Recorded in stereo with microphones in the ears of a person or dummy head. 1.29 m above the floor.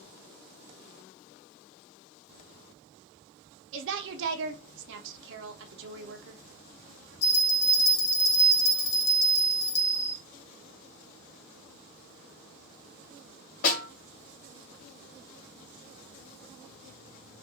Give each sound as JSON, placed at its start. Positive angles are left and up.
{"t": 3.7, "sound": "a woman speaking", "side_deg": -70, "distance_m": 0.6}
{"t": 7.2, "sound": "a bell", "side_deg": 45, "distance_m": 0.6}
{"t": 13.6, "sound": "a snare drum", "side_deg": 50, "distance_m": 1.9}